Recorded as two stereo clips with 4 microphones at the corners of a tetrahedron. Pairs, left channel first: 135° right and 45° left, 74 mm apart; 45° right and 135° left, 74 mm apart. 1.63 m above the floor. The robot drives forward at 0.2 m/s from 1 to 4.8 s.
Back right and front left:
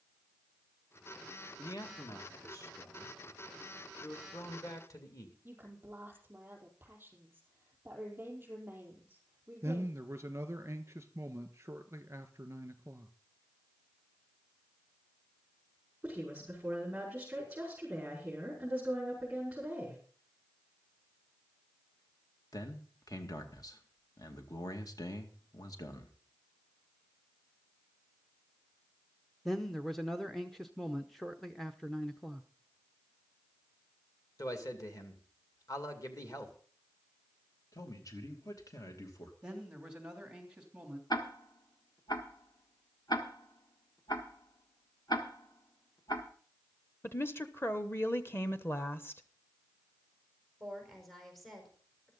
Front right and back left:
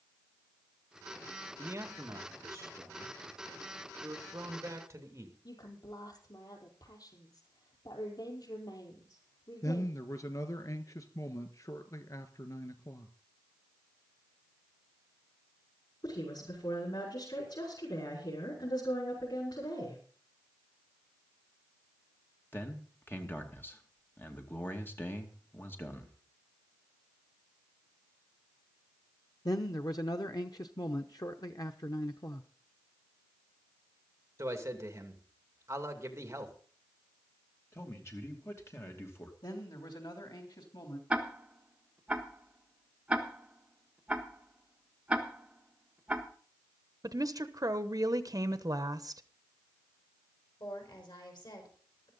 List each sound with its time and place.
1.6 s a man speaking: 170° right, 1.9 m; by 5.3 s 175° right, 2.5 m
5.5 s a woman speaking: 20° right, 4.5 m
9.6 s a man speaking: 5° right, 1.5 m
16.0 s a woman speaking: 30° right, 6 m
22.5 s a man speaking: 105° right, 2 m
29.4 s a man speaking: 50° right, 0.8 m
34.4 s a man speaking: 175° right, 2.5 m
37.7 s a man speaking: 100° right, 3 m
39.4 s a man speaking: 35° right, 3.5 m
41.1 s ticking: 150° right, 1.5 m
47.0 s a woman speaking: 170° left, 1.0 m
50.6 s a woman speaking: 50° right, 4.5 m